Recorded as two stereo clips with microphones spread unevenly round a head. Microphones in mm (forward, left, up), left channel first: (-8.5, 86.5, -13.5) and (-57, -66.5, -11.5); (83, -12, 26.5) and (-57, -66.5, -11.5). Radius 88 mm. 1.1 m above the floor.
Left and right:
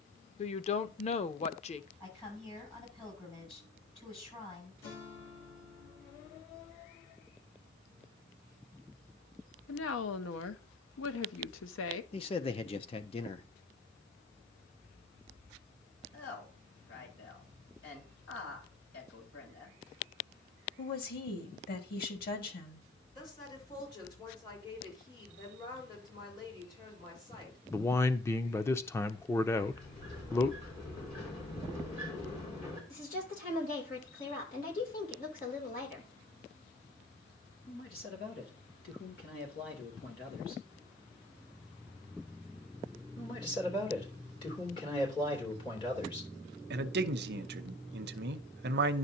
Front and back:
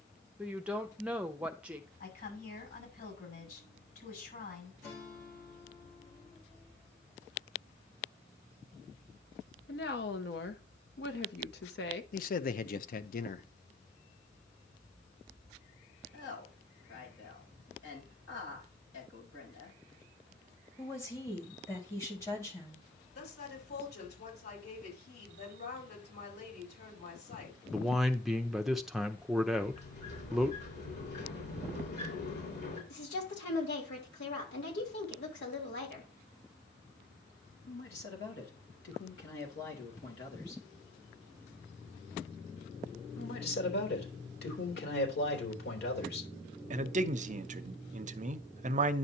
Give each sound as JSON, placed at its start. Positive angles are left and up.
{"t": 0.4, "sound": "a woman speaking", "azimuth_deg": 125, "distance_m": 0.7}
{"t": 2.0, "sound": "a woman speaking", "azimuth_deg": 10, "distance_m": 6.5}
{"t": 4.8, "sound": "a guitar", "azimuth_deg": 60, "distance_m": 4.5}
{"t": 9.7, "sound": "a woman speaking", "azimuth_deg": 60, "distance_m": 0.8}
{"t": 12.1, "sound": "a man speaking", "azimuth_deg": 35, "distance_m": 0.5}
{"t": 16.1, "sound": "a woman speaking", "azimuth_deg": 45, "distance_m": 7.5}
{"t": 20.8, "sound": "a woman speaking", "azimuth_deg": 100, "distance_m": 2.0}
{"t": 23.1, "sound": "a woman speaking", "azimuth_deg": 5, "distance_m": 4.5}
{"t": 27.7, "sound": "a man speaking", "azimuth_deg": 135, "distance_m": 0.6}
{"t": 29.6, "sound": "a sliding door", "azimuth_deg": 10, "distance_m": 4.5}
{"t": 32.9, "sound": "a woman speaking", "azimuth_deg": 25, "distance_m": 3.0}
{"t": 37.7, "sound": "a man speaking", "azimuth_deg": 30, "distance_m": 2.5}
{"t": 43.2, "sound": "a man speaking", "azimuth_deg": 5, "distance_m": 3.0}
{"t": 46.7, "sound": "a man speaking", "azimuth_deg": -125, "distance_m": 0.7}